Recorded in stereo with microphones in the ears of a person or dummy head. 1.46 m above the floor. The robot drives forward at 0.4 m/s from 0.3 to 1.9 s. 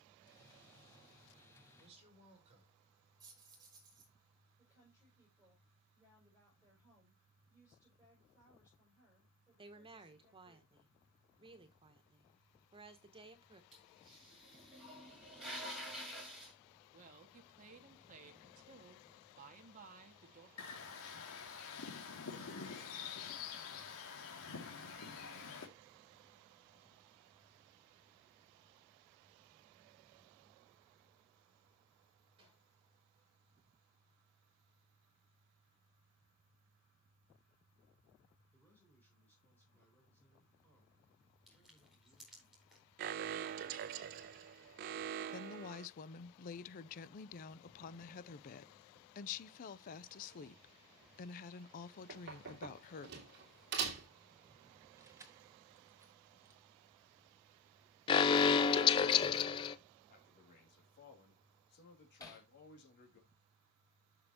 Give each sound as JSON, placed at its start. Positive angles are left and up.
{"t": 1.8, "sound": "a man speaking", "side_deg": -35, "distance_m": 5.0}
{"t": 3.2, "sound": "keys jangling", "side_deg": -20, "distance_m": 2.5}
{"t": 4.6, "sound": "a woman speaking", "side_deg": -10, "distance_m": 5.5}
{"t": 9.6, "sound": "a woman speaking", "side_deg": -30, "distance_m": 1.7}
{"t": 13.7, "sound": "a toilet flushing", "side_deg": -5, "distance_m": 8.5}
{"t": 16.9, "sound": "a woman speaking", "side_deg": -40, "distance_m": 2.0}
{"t": 20.6, "sound": "a bird", "side_deg": 80, "distance_m": 2.5}
{"t": 32.4, "sound": "a gunshot", "side_deg": -25, "distance_m": 7.0}
{"t": 38.5, "sound": "a man speaking", "side_deg": 10, "distance_m": 6.5}
{"t": 41.5, "sound": "crushing", "side_deg": 0, "distance_m": 4.5}
{"t": 43.0, "sound": "an alarm", "side_deg": -40, "distance_m": 0.7}
{"t": 45.3, "sound": "a woman speaking", "side_deg": 45, "distance_m": 0.7}
{"t": 52.1, "sound": "knocking", "side_deg": -55, "distance_m": 3.0}
{"t": 55.0, "sound": "keys jangling", "side_deg": -15, "distance_m": 1.2}
{"t": 58.1, "sound": "an alarm", "side_deg": 25, "distance_m": 0.8}
{"t": 60.1, "sound": "a man speaking", "side_deg": 55, "distance_m": 2.5}
{"t": 62.2, "sound": "hammering", "side_deg": 20, "distance_m": 4.0}